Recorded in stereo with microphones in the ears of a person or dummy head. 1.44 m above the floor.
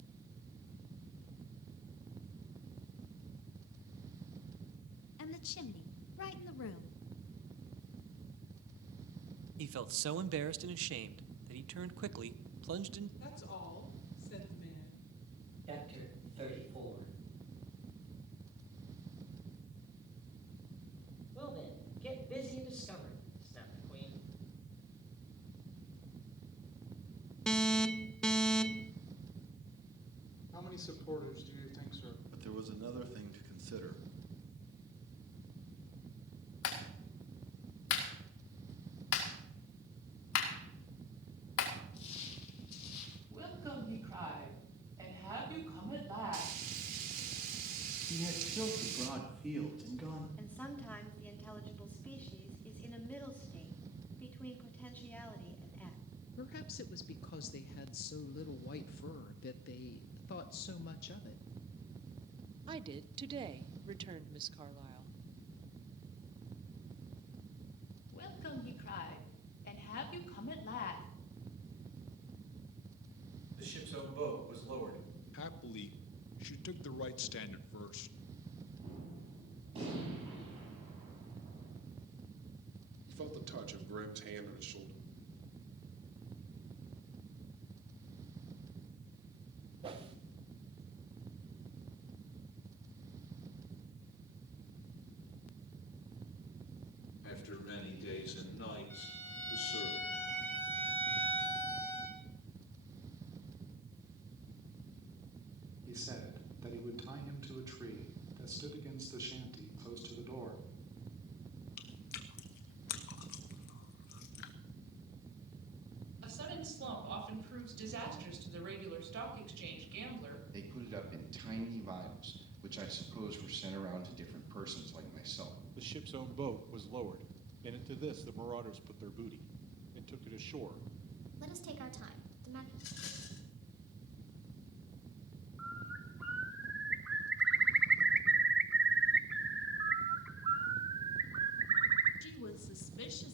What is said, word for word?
And the chimney, right in the room. He felt so embarrassed and ashamed that he turned quickly, plunged in. That's all, said the man. Chapter thirty-four. Well then, get busy and discover it, snapped the queen. How many supporters do you think, sir? But there was another thing to consider. Welcome, he cried, and have you come at last? He had filled the broad fields and gone. And sometimes the intelligible species is in a middle state between potentiality and act. Perhaps it was because they had so little white fur that they thought so much of it. I did today, returned Miss Carlyle. Welcome, he cried, and have you come at last? The ship's own boat was lowered. Happily, she took the right stand at first. He felt the touch of Greg's hand on his shoulder. After many days and nights, the servant. He said that he would tie him to a tree that stood against the shanty close to the door. A sudden slump often proves disastrous to the regular stock exchange gambler. They put it up in tiny vials, which I suppose were sent around to different persons like myself. The ship's own boat was lowered, and into this the marauders put their booty and took it ashore. Let us take our time. The map. She was suspicious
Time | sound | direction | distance
5.2 | a woman speaking | 80° left | 0.5 m
9.6 | a man speaking | 80° right | 0.7 m
13.2 | a woman speaking | 60° left (ahead or behind) | 5 m
15.7 | a man speaking | 35° right (ahead or behind) | 8.5 m
21.4 | a man speaking | 5° left (ahead or behind) | 5 m
27.5 | an alarm | centre (ahead or behind) | 0.5 m
30.5 | a man speaking | 20° left (ahead or behind) | 4.5 m
32.3 | a man speaking | 85° right | 2 m
36.6 | a clap | 75° left (ahead or behind) | 2 m
41.9 | footsteps | 35° left (ahead or behind) | 3.5 m
43.3 | a woman speaking | 20° right (ahead or behind) | 9.5 m
46.3 | frying | 50° right (ahead or behind) | 4 m
48.1 | a man speaking | 5° right (ahead or behind) | 2.5 m
50.4 | a woman speaking | 10° left (ahead or behind) | 2.5 m
56.4 | a woman speaking | 55° left (ahead or behind) | 0.7 m
62.7 | a woman speaking | 30° right (ahead or behind) | 0.6 m
68.1 | a woman speaking | 50° left (ahead or behind) | 2.0 m
73.6 | a man speaking | 70° right (ahead or behind) | 8 m
75.3 | a man speaking | 70° left (ahead or behind) | 1.0 m
78.8 | a gunshot | 30° right (ahead or behind) | 10 m
83.1 | a man speaking | 65° right (ahead or behind) | 2.5 m
89.8 | a whoosh | 25° right (ahead or behind) | 1.0 m
97.2 | a man speaking | 75° left (ahead or behind) | 4 m
98.9 | a violin | 10° left (ahead or behind) | 3 m
105.8 | a man speaking | 20° right (ahead or behind) | 3.5 m
111.8 | chewing | 55° left (ahead or behind) | 1.0 m
116.2 | a woman speaking | 65° right (ahead or behind) | 7.5 m
120.5 | a man speaking | 25° right (ahead or behind) | 2 m
125.8 | a man speaking | 30° right (ahead or behind) | 0.7 m
131.4 | a woman speaking | 75° right (ahead or behind) | 2 m
132.7 | a rattle | 65° left (ahead or behind) | 2 m
135.6 | a bird | 5° right (ahead or behind) | 1.3 m
139.8 | a bird | 25° right (ahead or behind) | 1.2 m
142.2 | a woman speaking | 70° left (ahead or behind) | 1.6 m